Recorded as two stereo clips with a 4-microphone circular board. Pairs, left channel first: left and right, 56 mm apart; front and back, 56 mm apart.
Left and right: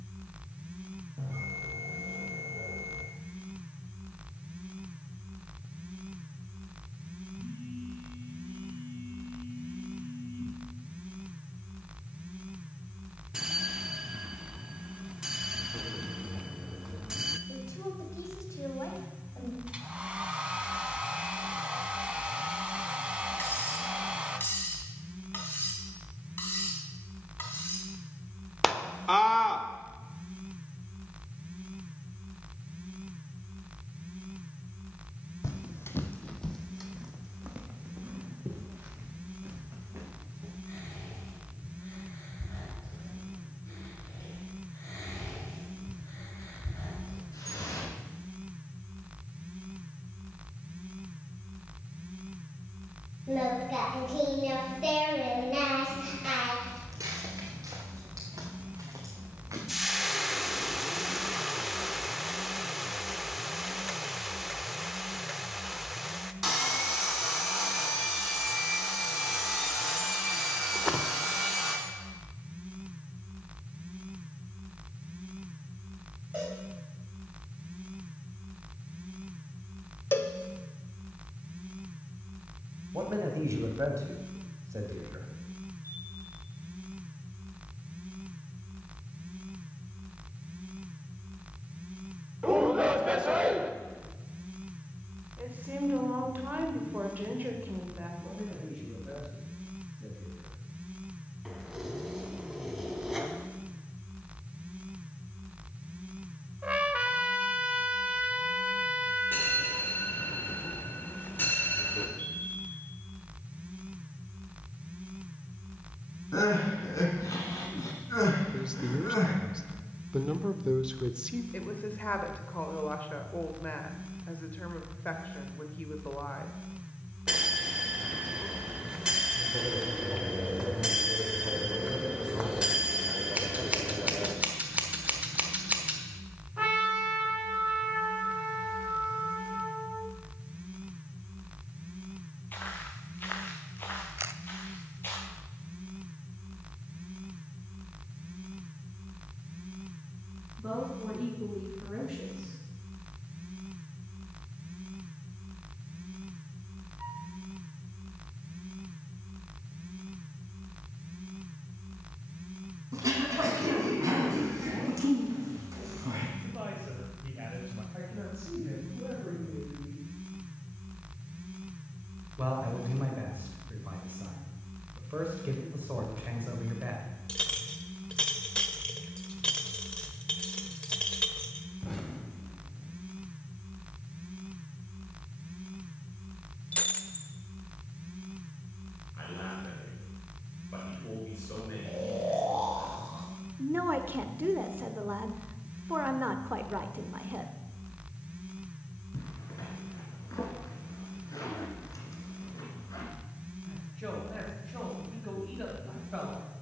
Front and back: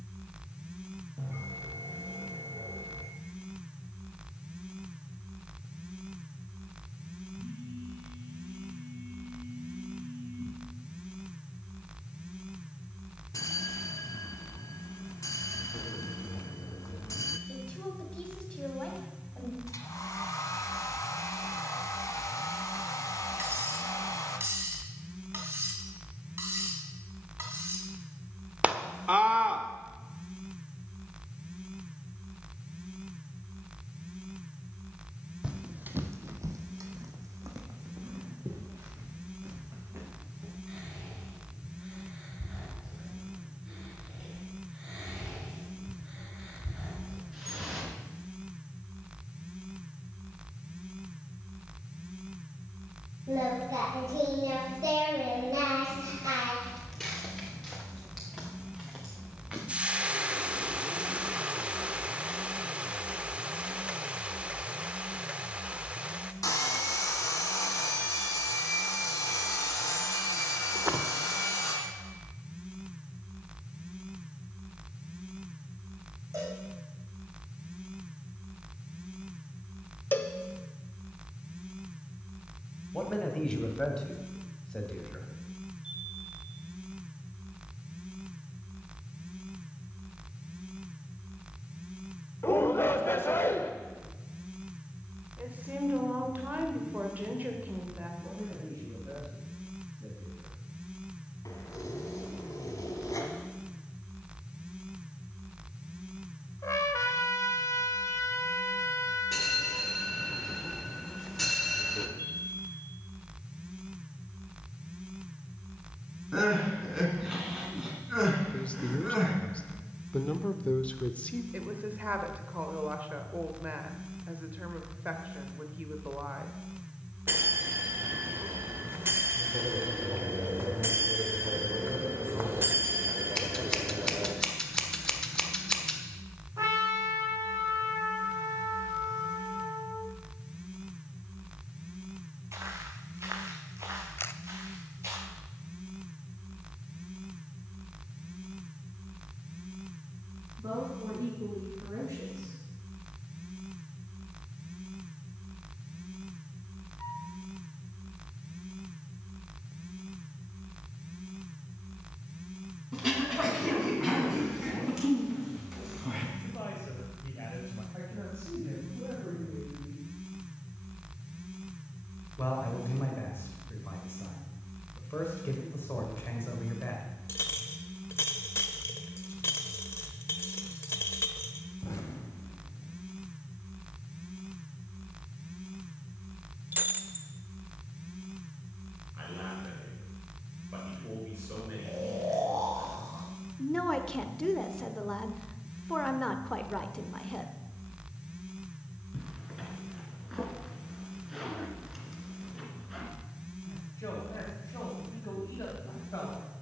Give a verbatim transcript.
Give two of the pieces to your wife and... Ah! Look at them clean up, they're real nice. I What men are these you refer to? Said Deirdre. It seemed a long time before Ginger came back. What men are these you refer to? Said Deirdre. As the years passed, the number of those who had seen... It was his habit to call Elisha old man, as a term of affection when he was alive. Both were equally ferocious. Goodbye, sir, he added to my... I cannot see him. Whoever he may be. Well, I will do my best, replied his son. But first, give me the sword which hangs over your bed. I laughed at him, but he told me so many things. No, I can't do that, said the lad, for I'm not quite right in my head. Master Joe, Master Joe, he go eat a black fellow.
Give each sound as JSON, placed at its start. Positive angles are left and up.
{"t": 1.2, "sound": "a bell", "azimuth_deg": -135, "distance_m": 3.0}
{"t": 7.4, "sound": "a phone buzzing", "azimuth_deg": 115, "distance_m": 5.5}
{"t": 13.3, "sound": "a bell", "azimuth_deg": -10, "distance_m": 0.6}
{"t": 17.5, "sound": "a woman speaking", "azimuth_deg": 70, "distance_m": 2.5}
{"t": 19.7, "sound": "a hair dryer", "azimuth_deg": -20, "distance_m": 1.2}
{"t": 23.4, "sound": "cutlery clinking", "azimuth_deg": 135, "distance_m": 2.0}
{"t": 28.6, "sound": "a scream", "azimuth_deg": 175, "distance_m": 1.0}
{"t": 35.4, "sound": "footsteps", "azimuth_deg": 105, "distance_m": 1.1}
{"t": 40.7, "sound": "whispering", "azimuth_deg": 105, "distance_m": 6.5}
{"t": 47.3, "sound": "dripping", "azimuth_deg": 95, "distance_m": 3.5}
{"t": 53.3, "sound": "singing", "azimuth_deg": -170, "distance_m": 6.0}
{"t": 56.6, "sound": "footsteps", "azimuth_deg": -85, "distance_m": 4.5}
{"t": 59.7, "sound": "frying", "azimuth_deg": -175, "distance_m": 0.6}
{"t": 66.4, "sound": "sawing", "azimuth_deg": -5, "distance_m": 3.5}
{"t": 70.8, "sound": "a splash", "azimuth_deg": 170, "distance_m": 1.0}
{"t": 76.3, "sound": "a cowbell", "azimuth_deg": -155, "distance_m": 5.5}
{"t": 80.1, "sound": "a cowbell", "azimuth_deg": 50, "distance_m": 1.0}
{"t": 82.9, "sound": "a man speaking", "azimuth_deg": -80, "distance_m": 2.0}
{"t": 85.8, "sound": "a chime", "azimuth_deg": 110, "distance_m": 5.0}
{"t": 92.4, "sound": "a shout", "azimuth_deg": -25, "distance_m": 1.1}
{"t": 95.4, "sound": "a woman speaking", "azimuth_deg": -135, "distance_m": 2.0}
{"t": 98.2, "sound": "a man speaking", "azimuth_deg": -175, "distance_m": 6.5}
{"t": 101.5, "sound": "keys jangling", "azimuth_deg": -5, "distance_m": 1.9}
{"t": 106.6, "sound": "a trumpet", "azimuth_deg": -25, "distance_m": 1.1}
{"t": 109.3, "sound": "a bell", "azimuth_deg": 85, "distance_m": 1.3}
{"t": 112.2, "sound": "a chime", "azimuth_deg": 25, "distance_m": 2.5}
{"t": 116.3, "sound": "crying", "azimuth_deg": 100, "distance_m": 3.0}
{"t": 118.5, "sound": "a man speaking", "azimuth_deg": -40, "distance_m": 0.8}
{"t": 121.5, "sound": "a woman speaking", "azimuth_deg": 135, "distance_m": 1.4}
{"t": 127.3, "sound": "a bell", "azimuth_deg": -160, "distance_m": 1.2}
{"t": 133.3, "sound": "scissors", "azimuth_deg": -65, "distance_m": 1.2}
{"t": 136.6, "sound": "a trumpet", "azimuth_deg": -160, "distance_m": 4.0}
{"t": 142.5, "sound": "footsteps", "azimuth_deg": 145, "distance_m": 1.5}
{"t": 144.2, "sound": "a camera shutter", "azimuth_deg": -50, "distance_m": 0.5}
{"t": 150.6, "sound": "a woman speaking", "azimuth_deg": -170, "distance_m": 6.0}
{"t": 157.0, "sound": "a flute", "azimuth_deg": -35, "distance_m": 2.5}
{"t": 162.9, "sound": "throat clearing", "azimuth_deg": -100, "distance_m": 3.5}
{"t": 166.4, "sound": "a man speaking", "azimuth_deg": -40, "distance_m": 1.7}
{"t": 167.9, "sound": "a man speaking", "azimuth_deg": -150, "distance_m": 2.5}
{"t": 172.4, "sound": "a man speaking", "azimuth_deg": -45, "distance_m": 2.0}
{"t": 177.3, "sound": "a clink", "azimuth_deg": 20, "distance_m": 1.1}
{"t": 181.8, "sound": "an explosion", "azimuth_deg": 10, "distance_m": 1.4}
{"t": 186.7, "sound": "breaking glass", "azimuth_deg": 145, "distance_m": 0.7}
{"t": 189.1, "sound": "a man speaking", "azimuth_deg": 130, "distance_m": 5.0}
{"t": 191.8, "sound": "snoring", "azimuth_deg": -155, "distance_m": 3.5}
{"t": 193.6, "sound": "a woman speaking", "azimuth_deg": -70, "distance_m": 0.9}
{"t": 199.1, "sound": "a zipper", "azimuth_deg": 95, "distance_m": 2.0}
{"t": 203.7, "sound": "a man speaking", "azimuth_deg": 10, "distance_m": 3.0}